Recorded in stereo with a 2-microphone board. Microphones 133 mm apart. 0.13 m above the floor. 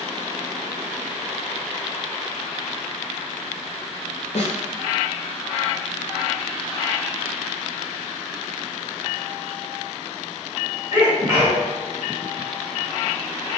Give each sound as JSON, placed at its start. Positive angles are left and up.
{"t": 4.3, "sound": "a snare drum", "side_deg": 55, "distance_m": 1.0}
{"t": 10.9, "sound": "a sneeze", "side_deg": -15, "distance_m": 1.6}